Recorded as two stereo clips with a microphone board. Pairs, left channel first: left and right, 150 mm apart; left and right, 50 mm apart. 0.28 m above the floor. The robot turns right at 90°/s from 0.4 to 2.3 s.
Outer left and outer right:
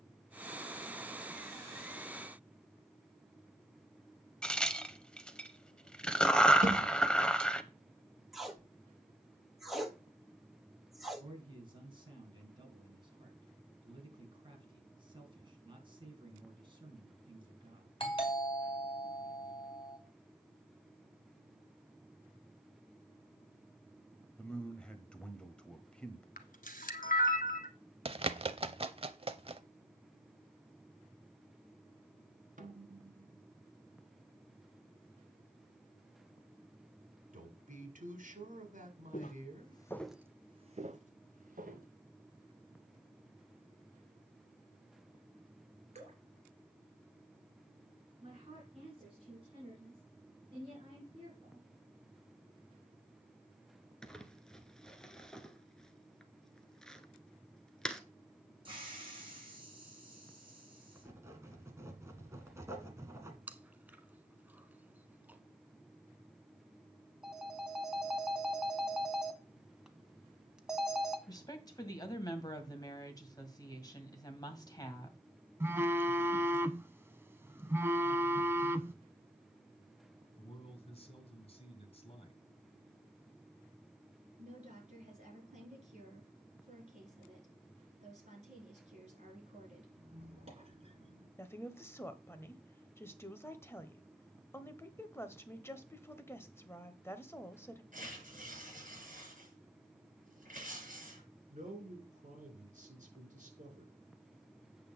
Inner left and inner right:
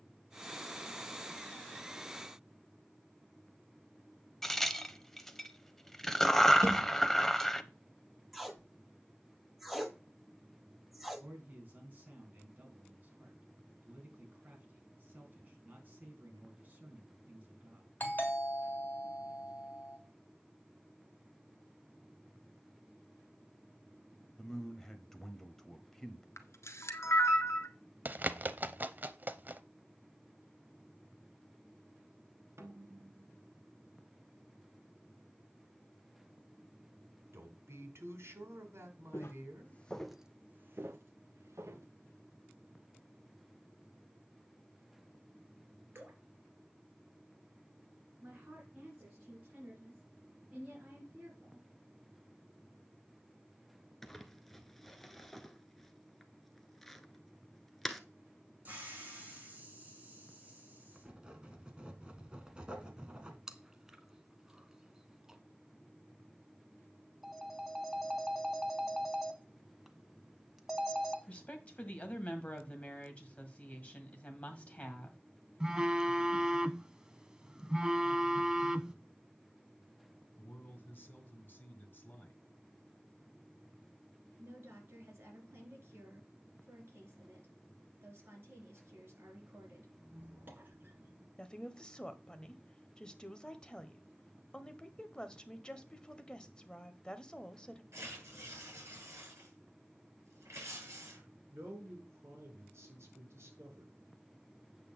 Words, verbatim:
The moon had dwindled to a pinpoint. Don't be too sure of that, my dear. My heart answers to your tenderness, and yet I am fearful. Respect for the other member of the marriage association is a must-have. The world has seldom seen its like. No doctor has ever claimed a cure for a case in it, though spontaneous cures are recorded. Nothing of the sort, Bunny. Just do as I tell you. Only bring your gloves to me just before the guests arrive. That is all, said No new clients since we discovered.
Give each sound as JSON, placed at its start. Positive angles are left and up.
{"t": 4.4, "sound": "a crack", "side_deg": 5, "distance_m": 0.7}
{"t": 6.6, "sound": "a thud", "side_deg": -70, "distance_m": 1.6}
{"t": 8.3, "sound": "tape being pulled", "side_deg": 0, "distance_m": 1.2}
{"t": 11.2, "sound": "a man speaking", "side_deg": -35, "distance_m": 3.0}
{"t": 18.0, "sound": "a doorbell", "side_deg": 35, "distance_m": 2.5}
{"t": 24.4, "sound": "a man speaking", "side_deg": 5, "distance_m": 1.1}
{"t": 26.4, "sound": "a camera shutter", "side_deg": 70, "distance_m": 1.1}
{"t": 28.1, "sound": "a bird", "side_deg": -40, "distance_m": 0.7}
{"t": 32.6, "sound": "a snare drum", "side_deg": -65, "distance_m": 1.3}
{"t": 37.3, "sound": "a man speaking", "side_deg": -60, "distance_m": 2.0}
{"t": 39.1, "sound": "footsteps", "side_deg": 60, "distance_m": 1.2}
{"t": 46.0, "sound": "dripping", "side_deg": -50, "distance_m": 3.0}
{"t": 48.2, "sound": "a woman speaking", "side_deg": -40, "distance_m": 3.5}
{"t": 54.0, "sound": "crumpling", "side_deg": 5, "distance_m": 0.9}
{"t": 58.6, "sound": "a hiss", "side_deg": -35, "distance_m": 4.5}
{"t": 61.0, "sound": "writing", "side_deg": -20, "distance_m": 1.7}
{"t": 63.5, "sound": "chewing", "side_deg": -10, "distance_m": 0.8}
{"t": 67.2, "sound": "a phone ringing", "side_deg": -5, "distance_m": 1.1}
{"t": 71.3, "sound": "a woman speaking", "side_deg": 25, "distance_m": 1.8}
{"t": 75.6, "sound": "a phone buzzing", "side_deg": -15, "distance_m": 0.6}
{"t": 80.4, "sound": "a man speaking", "side_deg": 40, "distance_m": 1.8}
{"t": 84.4, "sound": "a woman speaking", "side_deg": -50, "distance_m": 4.0}
{"t": 90.0, "sound": "a squeak", "side_deg": -45, "distance_m": 2.0}
{"t": 91.4, "sound": "a woman speaking", "side_deg": 15, "distance_m": 0.9}
{"t": 97.9, "sound": "tearing paper", "side_deg": -60, "distance_m": 7.0}
{"t": 101.5, "sound": "a man speaking", "side_deg": -55, "distance_m": 4.5}